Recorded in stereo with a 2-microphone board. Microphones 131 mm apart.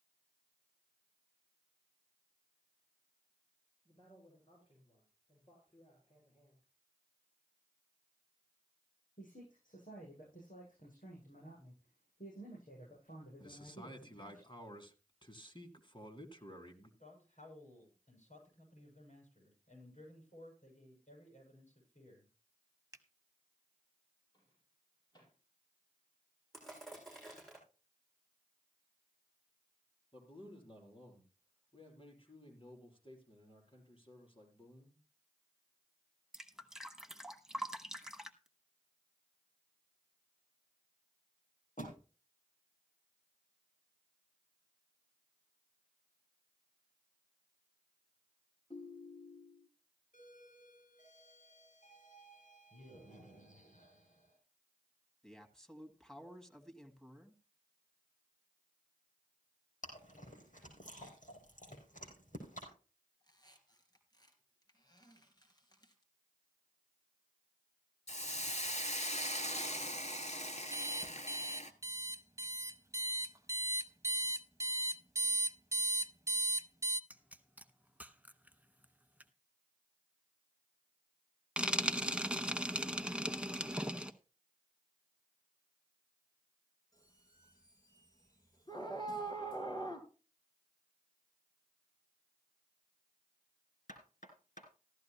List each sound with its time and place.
3.9 s a man speaking: 40° left (ahead or behind), 5.5 m
9.2 s a man speaking: 85° left, 10 m
13.4 s a man speaking: 40° left (ahead or behind), 2 m
17.0 s a man speaking: 60° left (ahead or behind), 7.5 m
22.9 s a finger snap: 25° right (ahead or behind), 1.3 m
24.3 s a microwave: 30° left (ahead or behind), 7 m
26.5 s crushing: centre (ahead or behind), 7.5 m
30.1 s a man speaking: 40° left (ahead or behind), 5.5 m
36.3 s dripping: 5° right (ahead or behind), 1.1 m
41.8 s a door slam: 80° left, 4 m
48.7 s a ringtone: 40° left (ahead or behind), 2.5 m
50.1 s a doorbell: 70° left (ahead or behind), 6 m
55.2 s a man speaking: 5° left (ahead or behind), 1.9 m
59.8 s chewing: 75° left (ahead or behind), 4.5 m
63.2 s a squeak: 30° left (ahead or behind), 2.5 m
68.1 s a hiss: 60° left (ahead or behind), 1.1 m
70.7 s an alarm clock: 25° right (ahead or behind), 0.6 m
77.1 s a pop: 10° right (ahead or behind), 0.8 m
81.6 s frying: 5° right (ahead or behind), 0.8 m
86.9 s a squeak: 25° left (ahead or behind), 3.5 m
88.7 s a scream: 35° left (ahead or behind), 2.5 m
93.9 s knocking: 70° left (ahead or behind), 3 m